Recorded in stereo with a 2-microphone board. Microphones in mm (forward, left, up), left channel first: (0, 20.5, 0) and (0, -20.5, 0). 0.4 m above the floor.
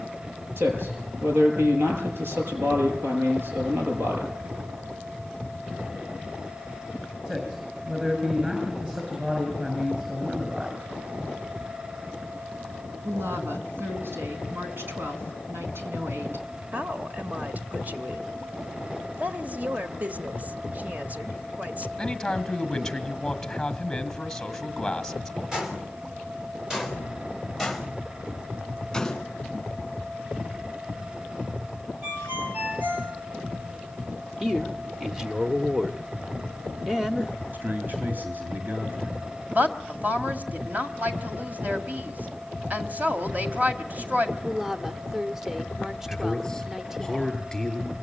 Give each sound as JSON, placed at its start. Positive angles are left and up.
{"t": 0.6, "sound": "a man speaking", "side_deg": -65, "distance_m": 7.5}
{"t": 7.3, "sound": "a man speaking", "side_deg": -20, "distance_m": 5.5}
{"t": 13.0, "sound": "a woman speaking", "side_deg": -75, "distance_m": 4.5}
{"t": 16.7, "sound": "a woman speaking", "side_deg": -40, "distance_m": 1.5}
{"t": 22.0, "sound": "a man speaking", "side_deg": 10, "distance_m": 2.0}
{"t": 25.5, "sound": "footsteps", "side_deg": -20, "distance_m": 5.0}
{"t": 32.0, "sound": "a ringtone", "side_deg": -50, "distance_m": 6.0}
{"t": 34.4, "sound": "a man speaking", "side_deg": -15, "distance_m": 1.1}
{"t": 37.5, "sound": "a man speaking", "side_deg": -45, "distance_m": 3.0}
{"t": 39.5, "sound": "a woman speaking", "side_deg": -45, "distance_m": 2.0}
{"t": 44.4, "sound": "a woman speaking", "side_deg": -10, "distance_m": 1.0}
{"t": 46.1, "sound": "a man speaking", "side_deg": 10, "distance_m": 6.5}